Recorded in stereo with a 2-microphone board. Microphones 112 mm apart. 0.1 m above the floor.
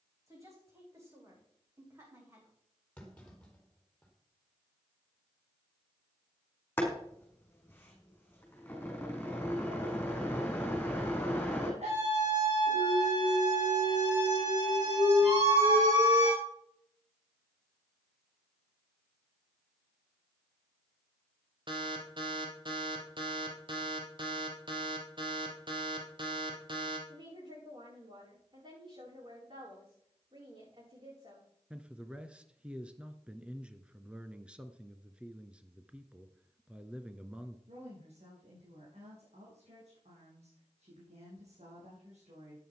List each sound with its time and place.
0.3 s a woman speaking: 30° right (ahead or behind), 8 m; by 2.5 s 20° right (ahead or behind), 7.5 m
3.0 s a clunk: 10° left (ahead or behind), 4 m
6.8 s boiling: 15° left (ahead or behind), 4.5 m
11.8 s a scream: 80° right, 6 m
21.7 s an alarm: 45° right (ahead or behind), 3 m
27.1 s a woman speaking: 45° right (ahead or behind), 10 m
31.7 s a man speaking: 10° right (ahead or behind), 1.1 m
37.7 s a woman speaking: 75° right (ahead or behind), 5.5 m